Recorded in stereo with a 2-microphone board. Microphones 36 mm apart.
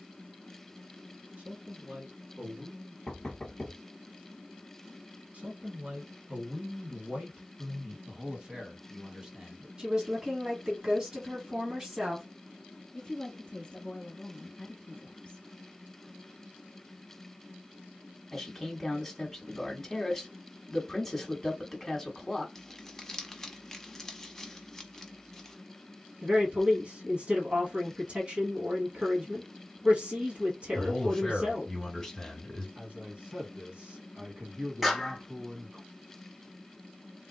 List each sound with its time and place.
1.4 s a man speaking: 50° right (ahead or behind), 1.6 m
3.1 s knocking: 15° left (ahead or behind), 0.9 m
5.3 s a man speaking: 45° right (ahead or behind), 2 m
8.1 s a man speaking: 20° right (ahead or behind), 1.1 m
9.8 s a woman speaking: 25° right (ahead or behind), 1.7 m
12.9 s a woman speaking: 25° left (ahead or behind), 1.5 m
18.3 s a man speaking: 5° left (ahead or behind), 1.2 m
22.6 s crumpling: 10° left (ahead or behind), 0.7 m
26.2 s a man speaking: 35° right (ahead or behind), 1.4 m
30.7 s a man speaking: 10° left (ahead or behind), 1.7 m
32.8 s a man speaking: 35° right (ahead or behind), 1.3 m
34.8 s a clap: 5° right (ahead or behind), 1.3 m